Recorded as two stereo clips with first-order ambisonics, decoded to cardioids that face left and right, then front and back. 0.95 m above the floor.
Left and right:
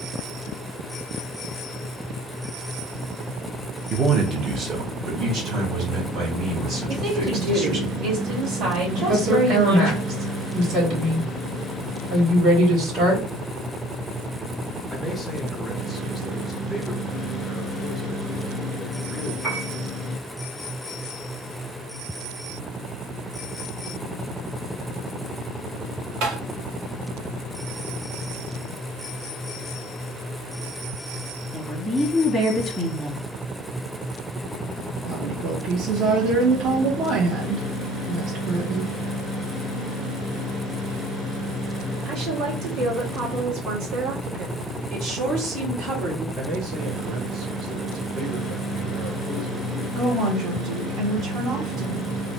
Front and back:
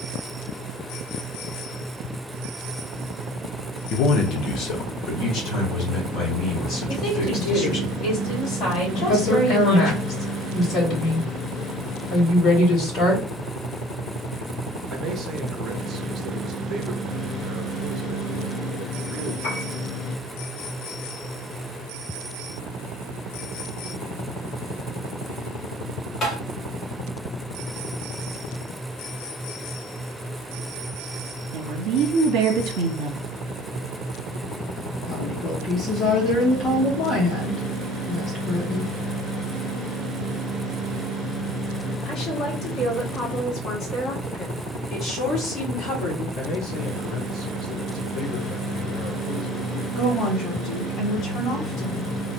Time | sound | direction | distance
3.9 | a man speaking | 30° right | 0.5 m
6.9 | a woman speaking | 45° right | 1.9 m
9.0 | a woman speaking | 55° right | 2.5 m
14.9 | a man speaking | 175° left | 0.9 m
19.4 | a piano | 20° right | 1.2 m
26.2 | tapping | 60° right | 1.3 m
31.5 | a woman speaking | straight behind | 1.0 m
35.1 | a woman speaking | 50° right | 0.8 m
42.0 | a woman speaking | 55° right | 1.5 m
44.9 | a woman speaking | 55° right | 1.8 m
46.4 | a man speaking | 30° right | 2 m
50.0 | a woman speaking | 50° right | 1.5 m